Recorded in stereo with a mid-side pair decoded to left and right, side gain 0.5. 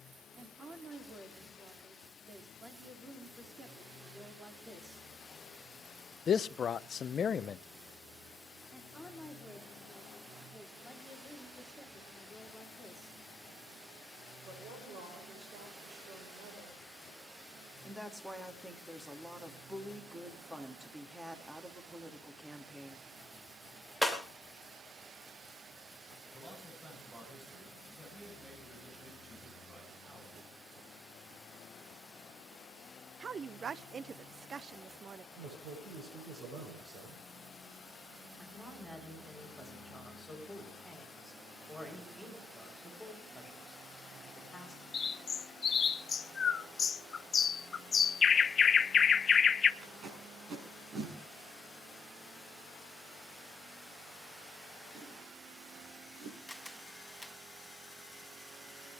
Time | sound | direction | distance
0.3 | a woman speaking | 25° right | 3.5 m
6.3 | a man speaking | 45° left | 0.7 m
8.7 | a woman speaking | straight ahead | 4 m
14.4 | a woman speaking | 65° right | 8 m
17.9 | a woman speaking | 10° right | 2.5 m
24.0 | breaking glass | 5° right | 3.5 m
26.2 | a man speaking | 15° right | 10 m
33.2 | a woman speaking | 40° right | 0.5 m
35.4 | a man speaking | 50° right | 8 m
38.4 | a woman speaking | 5° right | 8.5 m
44.9 | a bird | 40° left | 0.6 m
49.8 | tape being pulled | 55° right | 6.5 m
56.5 | a camera shutter | straight ahead | 1.7 m